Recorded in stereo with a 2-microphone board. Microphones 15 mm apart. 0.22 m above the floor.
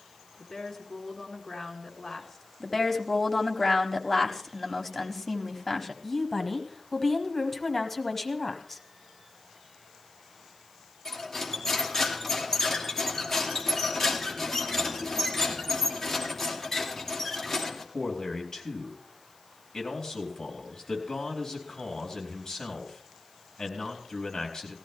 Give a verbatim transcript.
The bears rolled on the ground at last. The bears rolled on the ground at last in the most unseemly fashion. You, Bunny, will be in the room to announce her when she arrives. Poor Larry, too. It also follows that God is a cause in himself, and not through an accident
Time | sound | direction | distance
0.4 | a woman speaking | 10° left (ahead or behind) | 2.5 m
2.6 | a woman speaking | centre (ahead or behind) | 1.2 m
6.0 | a woman speaking | 15° left (ahead or behind) | 1.4 m
11.1 | cutlery clinking | 5° left (ahead or behind) | 2.5 m
17.9 | a man speaking | 30° left (ahead or behind) | 4 m